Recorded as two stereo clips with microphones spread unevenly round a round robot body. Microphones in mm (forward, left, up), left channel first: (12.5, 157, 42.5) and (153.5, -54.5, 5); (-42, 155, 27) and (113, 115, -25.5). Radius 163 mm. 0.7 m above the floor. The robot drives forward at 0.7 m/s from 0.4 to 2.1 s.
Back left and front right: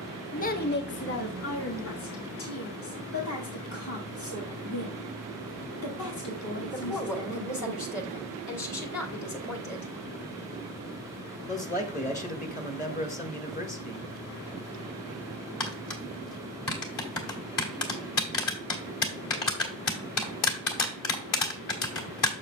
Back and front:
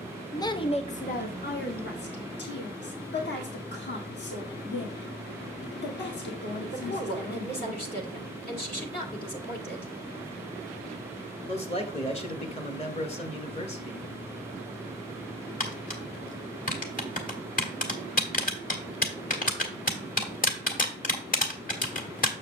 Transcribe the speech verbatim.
Then he makes it out of iron rust and tears, but that's the common sort of women. The bastard boy is... The poor woman had misunderstood him, and she should not be disappointed. Most likely I should have become a member of some university.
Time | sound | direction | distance
0.3 | a woman speaking | 85° left | 1.0 m
6.7 | a woman speaking | 140° left | 2 m
11.5 | a man speaking | 140° left | 1.2 m
15.6 | tapping | 130° left | 1.9 m